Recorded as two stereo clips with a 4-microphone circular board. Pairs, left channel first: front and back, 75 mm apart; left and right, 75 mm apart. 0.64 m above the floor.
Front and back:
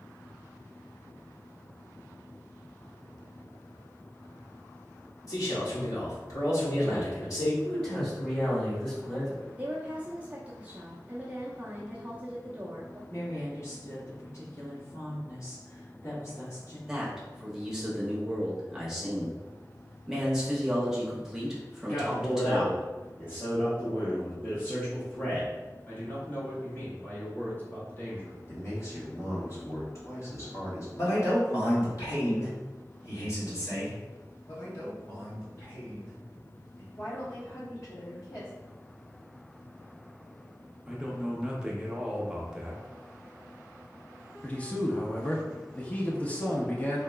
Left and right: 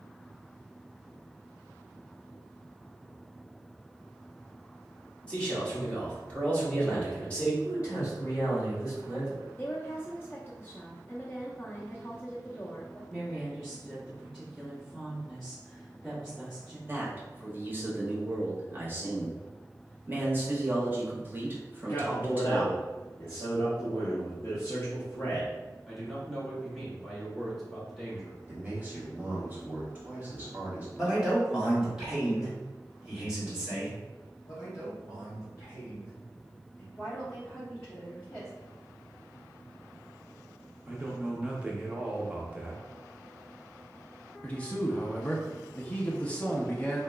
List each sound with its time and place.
5.3 s a man speaking: 20° left, 1.6 m
7.6 s a man speaking: 60° left, 1.7 m
9.6 s a woman speaking: 125° left, 0.6 m
13.1 s a woman speaking: 10° left, 1.3 m
16.9 s a man speaking: 100° right, 0.9 m
21.9 s a man speaking: 50° left, 0.8 m
25.9 s a man speaking: 5° right, 1.1 m
28.5 s a man speaking: 30° right, 1.3 m
31.0 s a man speaking: 10° right, 1.6 m
34.4 s a man speaking: 55° left, 1.9 m
37.0 s a woman speaking: 30° left, 1.8 m
40.9 s a man speaking: 115° right, 0.6 m
44.4 s a man speaking: 45° left, 0.6 m